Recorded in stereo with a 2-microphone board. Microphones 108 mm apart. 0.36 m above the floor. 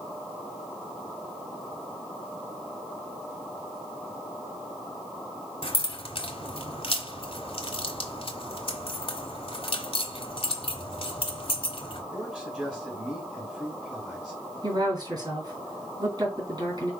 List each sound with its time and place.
5.6 s keys jangling: 60° left (ahead or behind), 1.0 m
12.1 s a man speaking: 10° right (ahead or behind), 3.5 m
14.6 s a woman speaking: 40° right (ahead or behind), 3 m